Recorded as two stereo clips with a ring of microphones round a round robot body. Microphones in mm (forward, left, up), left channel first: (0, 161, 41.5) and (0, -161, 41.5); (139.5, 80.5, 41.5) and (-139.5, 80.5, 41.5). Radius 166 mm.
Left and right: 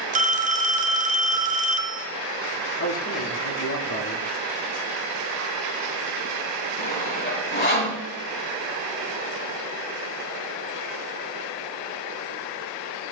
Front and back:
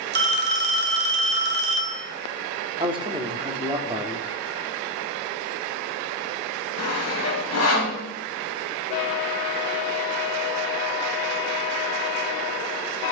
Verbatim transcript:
I was coming to pick you up, buddy.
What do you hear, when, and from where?
0.1 s a phone ringing: 145° right, 0.8 m
2.8 s a man speaking: 115° left, 1.6 m
6.8 s sawing: 35° left, 3.5 m